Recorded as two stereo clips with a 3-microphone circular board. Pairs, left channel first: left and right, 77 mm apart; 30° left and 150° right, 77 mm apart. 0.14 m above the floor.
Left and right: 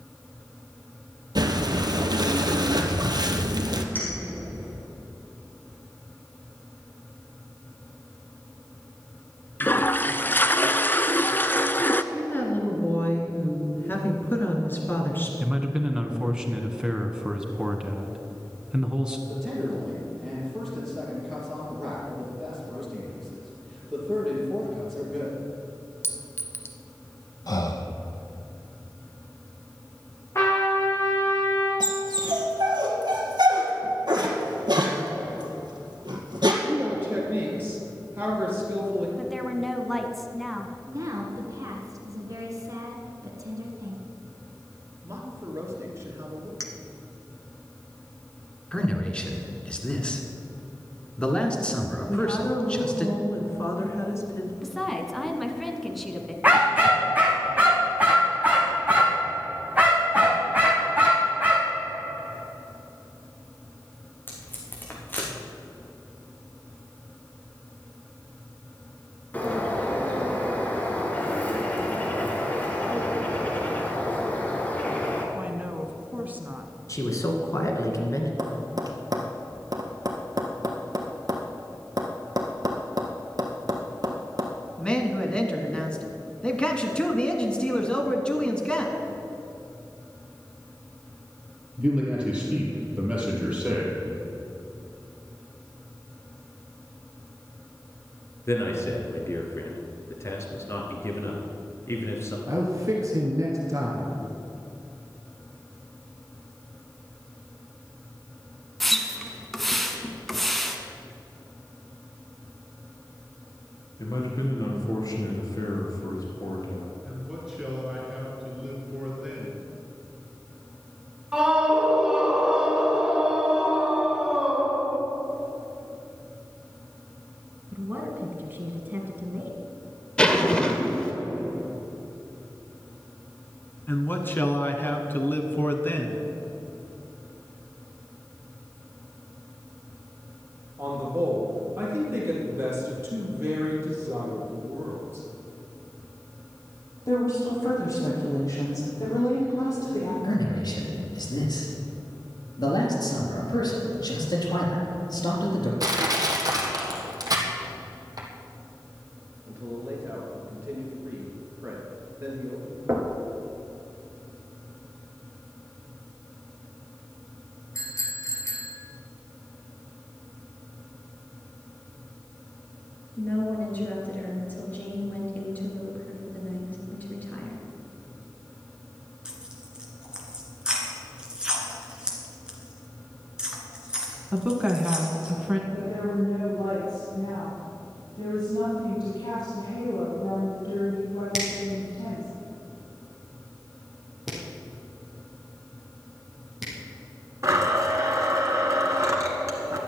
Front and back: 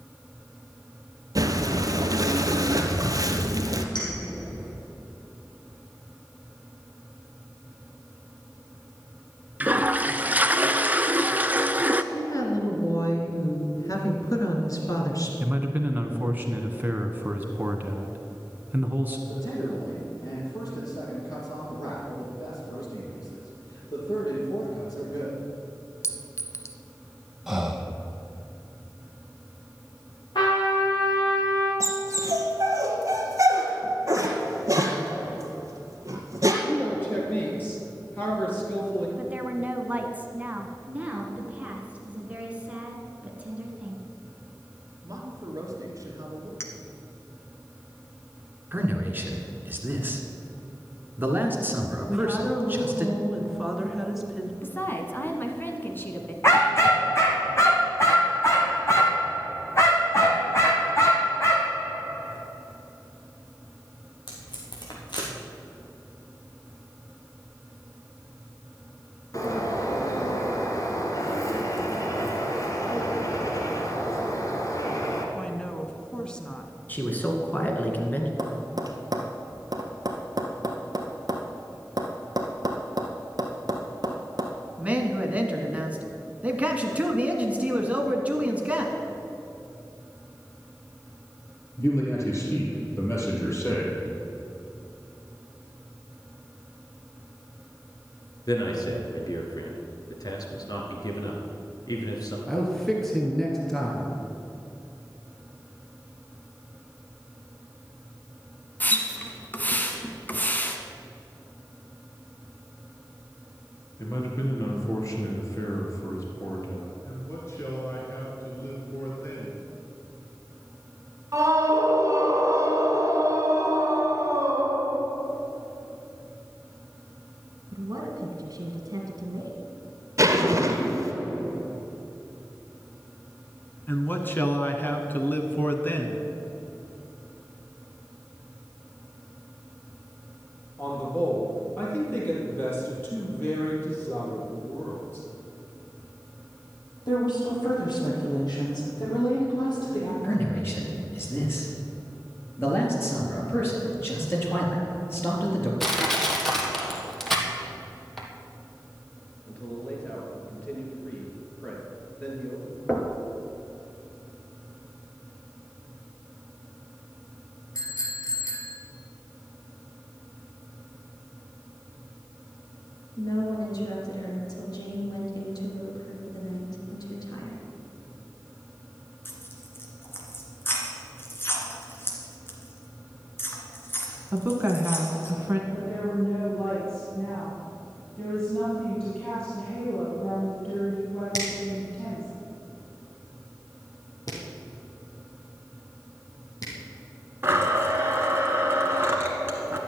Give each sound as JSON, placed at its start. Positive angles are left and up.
{"t": 1.4, "sound": "breathing", "azimuth_deg": -115, "distance_m": 1.0}
{"t": 4.0, "sound": "a clink", "azimuth_deg": 25, "distance_m": 3.5}
{"t": 9.6, "sound": "a toilet flushing", "azimuth_deg": 150, "distance_m": 0.5}
{"t": 12.1, "sound": "a woman speaking", "azimuth_deg": 35, "distance_m": 2.0}
{"t": 15.4, "sound": "a man speaking", "azimuth_deg": -150, "distance_m": 1.1}
{"t": 19.3, "sound": "a man speaking", "azimuth_deg": 5, "distance_m": 5.0}
{"t": 26.0, "sound": "a clink", "azimuth_deg": 50, "distance_m": 0.8}
{"t": 27.5, "sound": "breathing", "azimuth_deg": 125, "distance_m": 1.1}
{"t": 30.4, "sound": "a trumpet", "azimuth_deg": 35, "distance_m": 4.5}
{"t": 31.8, "sound": "a dog barking", "azimuth_deg": -105, "distance_m": 1.9}
{"t": 36.6, "sound": "a woman speaking", "azimuth_deg": -30, "distance_m": 3.5}
{"t": 39.2, "sound": "a woman speaking", "azimuth_deg": 180, "distance_m": 1.2}
{"t": 40.9, "sound": "a woman speaking", "azimuth_deg": -85, "distance_m": 2.0}
{"t": 45.0, "sound": "a man speaking", "azimuth_deg": -125, "distance_m": 2.5}
{"t": 46.6, "sound": "a clink", "azimuth_deg": 70, "distance_m": 1.1}
{"t": 48.7, "sound": "a man speaking", "azimuth_deg": 160, "distance_m": 1.8}
{"t": 52.1, "sound": "a woman speaking", "azimuth_deg": 125, "distance_m": 1.8}
{"t": 54.6, "sound": "a woman speaking", "azimuth_deg": 0, "distance_m": 1.5}
{"t": 56.4, "sound": "a dog barking", "azimuth_deg": -20, "distance_m": 2.5}
{"t": 64.3, "sound": "tape being pulled", "azimuth_deg": 25, "distance_m": 3.0}
{"t": 69.3, "sound": "a bird", "azimuth_deg": 25, "distance_m": 2.0}
{"t": 75.3, "sound": "a woman speaking", "azimuth_deg": -40, "distance_m": 1.3}
{"t": 76.9, "sound": "a man speaking", "azimuth_deg": 85, "distance_m": 2.0}
{"t": 78.4, "sound": "tapping", "azimuth_deg": -120, "distance_m": 1.4}
{"t": 84.8, "sound": "a man speaking", "azimuth_deg": 155, "distance_m": 1.6}
{"t": 91.8, "sound": "a man speaking", "azimuth_deg": -20, "distance_m": 4.0}
{"t": 98.5, "sound": "a man speaking", "azimuth_deg": 45, "distance_m": 2.5}
{"t": 102.5, "sound": "a man speaking", "azimuth_deg": -55, "distance_m": 2.0}
{"t": 108.8, "sound": "a splash", "azimuth_deg": 0, "distance_m": 1.3}
{"t": 114.0, "sound": "a man speaking", "azimuth_deg": 65, "distance_m": 3.0}
{"t": 117.0, "sound": "a man speaking", "azimuth_deg": -10, "distance_m": 3.0}
{"t": 121.3, "sound": "a scream", "azimuth_deg": -165, "distance_m": 2.0}
{"t": 127.7, "sound": "a woman speaking", "azimuth_deg": -145, "distance_m": 2.5}
{"t": 130.2, "sound": "a zipper", "azimuth_deg": 165, "distance_m": 1.5}
{"t": 133.9, "sound": "a man speaking", "azimuth_deg": 60, "distance_m": 1.3}
{"t": 140.8, "sound": "a man speaking", "azimuth_deg": -35, "distance_m": 4.0}
{"t": 147.1, "sound": "a woman speaking", "azimuth_deg": 50, "distance_m": 5.5}
{"t": 150.2, "sound": "a man speaking", "azimuth_deg": 85, "distance_m": 3.5}
{"t": 155.8, "sound": "crushing", "azimuth_deg": -55, "distance_m": 2.0}
{"t": 159.4, "sound": "a man speaking", "azimuth_deg": -35, "distance_m": 3.5}
{"t": 162.9, "sound": "knocking", "azimuth_deg": -45, "distance_m": 2.0}
{"t": 167.8, "sound": "a bicycle bell", "azimuth_deg": 55, "distance_m": 2.0}
{"t": 173.2, "sound": "a woman speaking", "azimuth_deg": 25, "distance_m": 3.0}
{"t": 179.2, "sound": "tearing paper", "azimuth_deg": -15, "distance_m": 2.5}
{"t": 184.3, "sound": "a woman speaking", "azimuth_deg": -135, "distance_m": 1.5}
{"t": 185.7, "sound": "a woman speaking", "azimuth_deg": 100, "distance_m": 4.0}
{"t": 191.3, "sound": "a finger snap", "azimuth_deg": -5, "distance_m": 4.0}
{"t": 197.4, "sound": "a blender", "azimuth_deg": -105, "distance_m": 1.7}